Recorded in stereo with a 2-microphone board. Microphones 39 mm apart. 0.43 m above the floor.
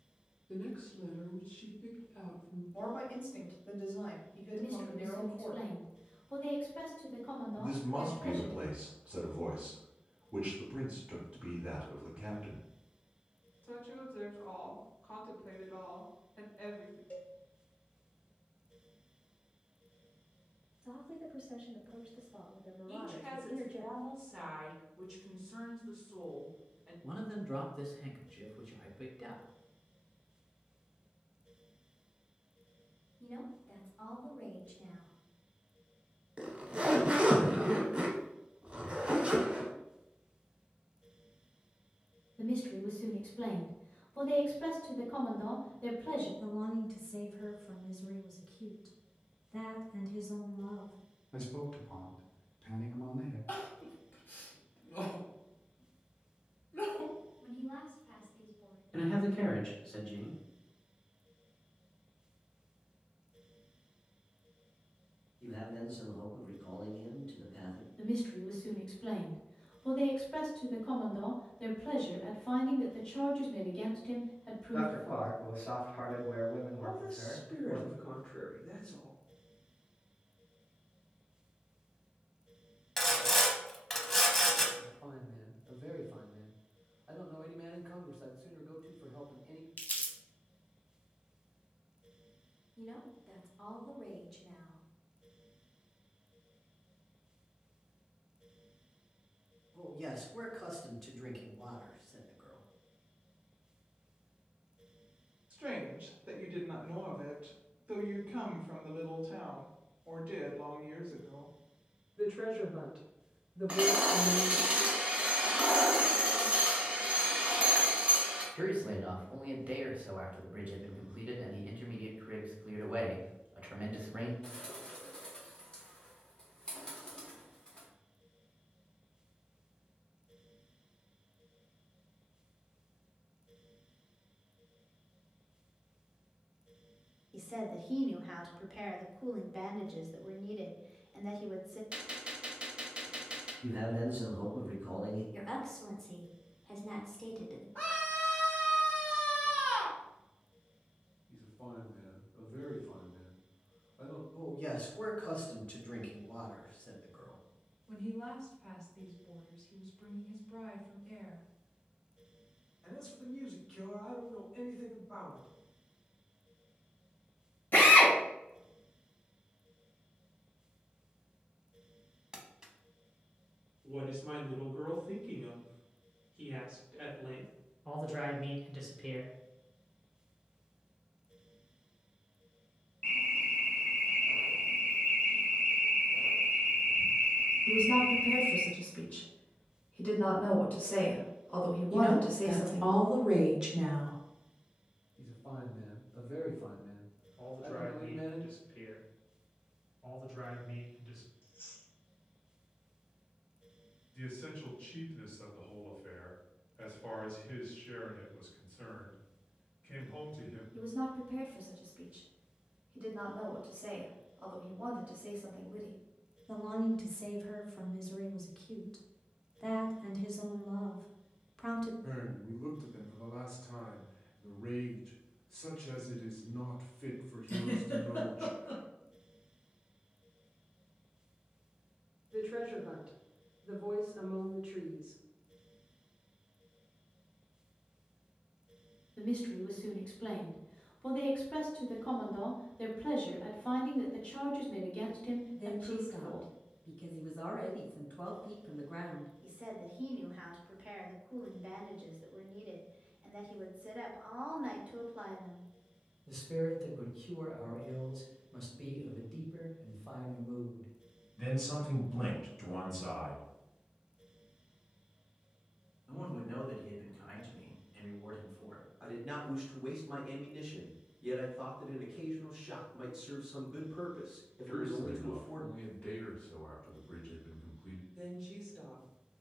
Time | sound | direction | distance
0.5 | a woman speaking | 20° left (ahead or behind) | 0.8 m
2.7 | a woman speaking | 55° left (ahead or behind) | 2.0 m
4.5 | a woman speaking | 45° left (ahead or behind) | 1.4 m
7.6 | a man speaking | 25° right (ahead or behind) | 1.1 m
13.6 | a woman speaking | 55° left (ahead or behind) | 1.9 m
17.1 | a cowbell | 45° left (ahead or behind) | 0.6 m
20.8 | a woman speaking | 20° right (ahead or behind) | 0.9 m
22.9 | a woman speaking | centre (ahead or behind) | 0.9 m
27.0 | a man speaking | 5° left (ahead or behind) | 0.8 m
33.2 | a woman speaking | 40° left (ahead or behind) | 1.9 m
36.4 | a zipper | 30° right (ahead or behind) | 0.7 m
42.4 | a woman speaking | 35° left (ahead or behind) | 1.5 m
46.4 | a woman speaking | 10° left (ahead or behind) | 1.9 m
51.3 | a man speaking | 25° left (ahead or behind) | 1.0 m
53.5 | crying | 60° left (ahead or behind) | 0.9 m
57.4 | a woman speaking | 40° left (ahead or behind) | 1.6 m
58.9 | a man speaking | 20° left (ahead or behind) | 1.8 m
65.4 | a man speaking | 25° left (ahead or behind) | 1.8 m
68.0 | a woman speaking | 15° left (ahead or behind) | 1.2 m
74.7 | a man speaking | 40° left (ahead or behind) | 1.2 m
76.8 | a woman speaking | 20° left (ahead or behind) | 0.9 m
83.0 | sawing | 5° left (ahead or behind) | 0.5 m
84.8 | a man speaking | 10° right (ahead or behind) | 1.3 m
89.8 | crumpling | 50° left (ahead or behind) | 0.7 m
92.8 | a woman speaking | 5° left (ahead or behind) | 1.1 m
99.7 | a man speaking | 5° left (ahead or behind) | 0.8 m
105.5 | a woman speaking | 30° right (ahead or behind) | 1.0 m
112.2 | a woman speaking | 15° right (ahead or behind) | 0.9 m
113.7 | hammering | 30° right (ahead or behind) | 1.1 m
118.5 | a man speaking | 40° right (ahead or behind) | 0.9 m
124.4 | a bird | 25° left (ahead or behind) | 1.2 m
137.3 | a woman speaking | 5° right (ahead or behind) | 0.7 m
141.9 | a gunshot | 30° right (ahead or behind) | 0.6 m
143.6 | a man speaking | 45° right (ahead or behind) | 1.0 m
145.3 | a woman speaking | 10° left (ahead or behind) | 0.8 m
147.8 | a scream | 45° left (ahead or behind) | 1.6 m
151.3 | a man speaking | 45° left (ahead or behind) | 1.4 m
154.3 | a man speaking | 35° left (ahead or behind) | 0.9 m
157.9 | a woman speaking | 15° left (ahead or behind) | 1.2 m
162.8 | a man speaking | 15° left (ahead or behind) | 1.5 m
167.7 | a drill | 55° left (ahead or behind) | 1.5 m
172.3 | crumpling | 20° right (ahead or behind) | 0.6 m
173.8 | a woman speaking | 20° right (ahead or behind) | 1.0 m
177.8 | a man speaking | 5° left (ahead or behind) | 0.9 m
183.0 | an alarm | 60° left (ahead or behind) | 1.0 m
187.7 | a woman speaking | 40° left (ahead or behind) | 1.5 m
191.9 | a woman speaking | 15° right (ahead or behind) | 0.9 m
195.2 | a man speaking | 60° left (ahead or behind) | 2.0 m
197.4 | a man speaking | 40° left (ahead or behind) | 1.4 m
200.0 | a man speaking | centre (ahead or behind) | 1.7 m
201.4 | chewing | 65° left (ahead or behind) | 1.4 m
204.1 | a man speaking | 30° left (ahead or behind) | 1.7 m
210.7 | a woman speaking | 35° right (ahead or behind) | 1.2 m
216.5 | a woman speaking | 15° left (ahead or behind) | 0.7 m
222.0 | a man speaking | 15° left (ahead or behind) | 1.9 m
227.5 | a giggle | 75° left (ahead or behind) | 1.5 m
232.3 | a woman speaking | 20° right (ahead or behind) | 0.8 m
239.2 | a woman speaking | 30° left (ahead or behind) | 1.0 m
245.5 | a woman speaking | 50° left (ahead or behind) | 1.6 m
249.4 | a woman speaking | 35° right (ahead or behind) | 1.0 m
256.3 | a man speaking | 5° left (ahead or behind) | 1.1 m
261.4 | a man speaking | 5° left (ahead or behind) | 1.9 m
266.1 | a man speaking | 10° left (ahead or behind) | 1.5 m
269.0 | a man speaking | 15° right (ahead or behind) | 1.1 m
274.7 | a man speaking | 30° left (ahead or behind) | 1.0 m
278.1 | a woman speaking | 5° right (ahead or behind) | 1.5 m